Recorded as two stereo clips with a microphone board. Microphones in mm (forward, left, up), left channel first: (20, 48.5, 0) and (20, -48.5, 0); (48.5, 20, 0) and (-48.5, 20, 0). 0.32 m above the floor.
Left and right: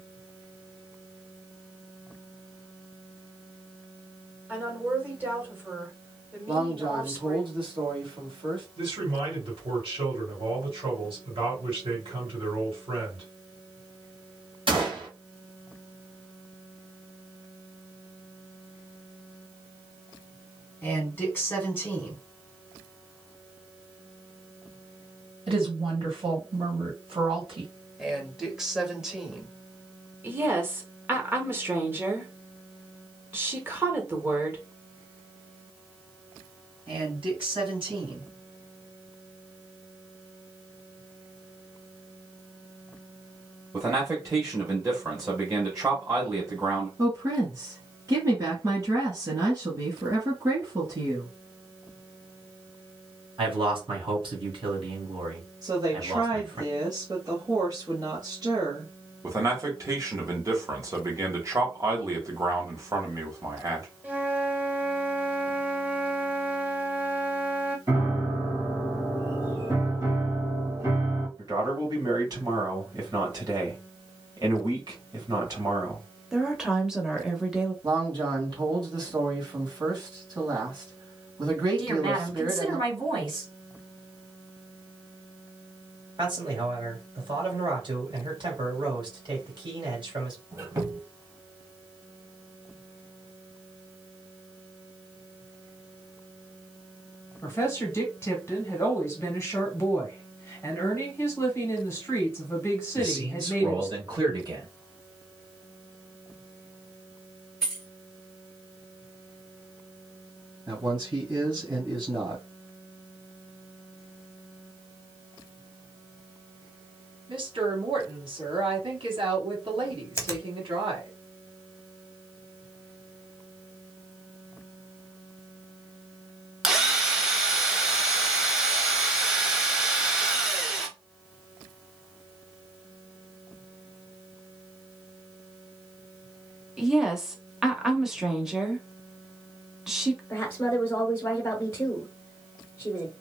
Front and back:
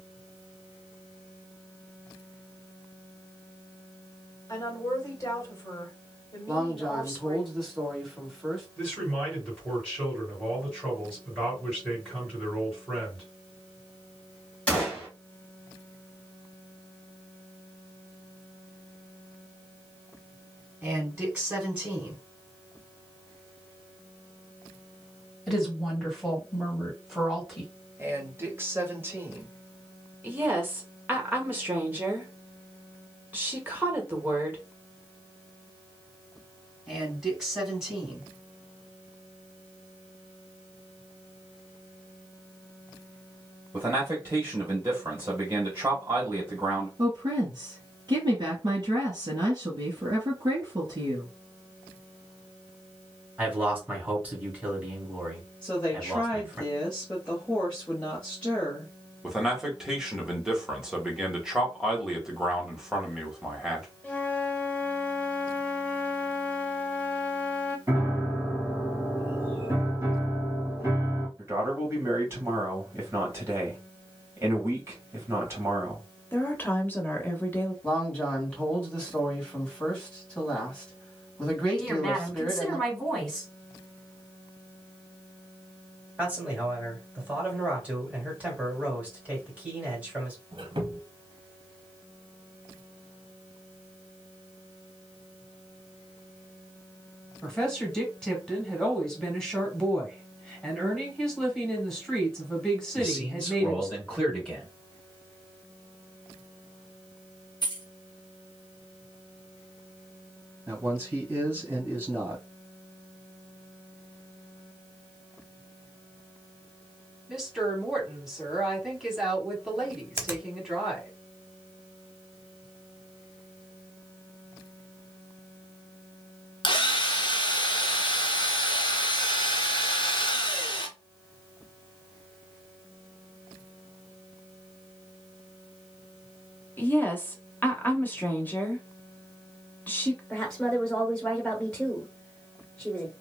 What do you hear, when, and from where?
4.5 s a woman speaking: 30° right, 1.8 m
6.5 s a man speaking: 85° right, 1.8 m
8.8 s a man speaking: 90° right, 2 m
14.7 s a gunshot: 75° right, 1.7 m
20.8 s a man speaking: 120° left, 1.5 m
25.5 s a woman speaking: 90° right, 2.5 m
28.0 s a man speaking: 165° right, 1.0 m
30.2 s a woman speaking: 130° right, 1.0 m
36.9 s a man speaking: 95° right, 2.5 m
43.7 s a man speaking: 125° right, 1.4 m
47.0 s a woman speaking: 145° right, 1.7 m
53.4 s a man speaking: 105° right, 2 m
55.6 s a woman speaking: 70° right, 1.2 m
59.2 s a man speaking: 100° right, 1.1 m
64.0 s a flute: 45° right, 0.7 m
67.9 s a piano: 125° right, 2 m
71.4 s a man speaking: 125° right, 1.8 m
76.3 s a woman speaking: 15° right, 0.9 m
77.8 s a man speaking: 75° right, 2 m
81.8 s a woman speaking: 85° right, 2.5 m
86.2 s a man speaking: 110° right, 2 m
90.5 s a squeak: 145° right, 1.0 m
97.4 s a woman speaking: 80° left, 1.5 m
103.0 s a man speaking: 75° right, 1.8 m
107.6 s keys jangling: 5° left, 1.2 m
110.7 s a man speaking: 120° right, 2 m
117.3 s a woman speaking: 95° right, 1.9 m
120.2 s a finger snap: 130° left, 0.8 m
126.6 s a drill: 5° right, 0.8 m
136.8 s a woman speaking: 15° right, 0.9 m
140.3 s a woman speaking: 70° left, 0.9 m